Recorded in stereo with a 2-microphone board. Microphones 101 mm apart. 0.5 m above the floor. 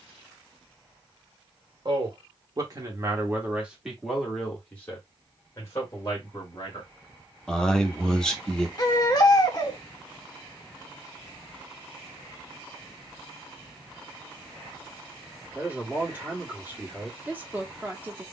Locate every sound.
1.9 s a man speaking: 50° right (ahead or behind), 1.3 m; by 6.9 s 35° left (ahead or behind), 2.0 m
7.5 s a man speaking: 5° left (ahead or behind), 0.7 m
8.8 s a baby crying: 40° left (ahead or behind), 0.7 m
15.6 s a man speaking: 20° right (ahead or behind), 1.3 m
17.2 s a woman speaking: 20° right (ahead or behind), 0.9 m